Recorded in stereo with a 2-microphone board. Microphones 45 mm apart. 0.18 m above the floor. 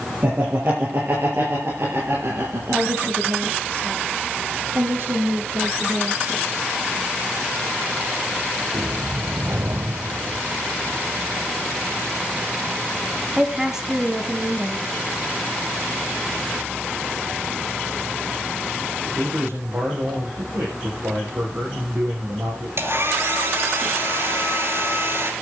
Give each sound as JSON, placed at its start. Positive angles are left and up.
{"t": 0.2, "sound": "laughter", "side_deg": -45, "distance_m": 5.5}
{"t": 2.7, "sound": "a woman speaking", "side_deg": -45, "distance_m": 8.5}
{"t": 8.7, "sound": "a whoosh", "side_deg": -60, "distance_m": 1.6}
{"t": 13.4, "sound": "a woman speaking", "side_deg": -10, "distance_m": 1.4}
{"t": 19.0, "sound": "a man speaking", "side_deg": -60, "distance_m": 6.5}
{"t": 22.8, "sound": "a hair dryer", "side_deg": -60, "distance_m": 2.5}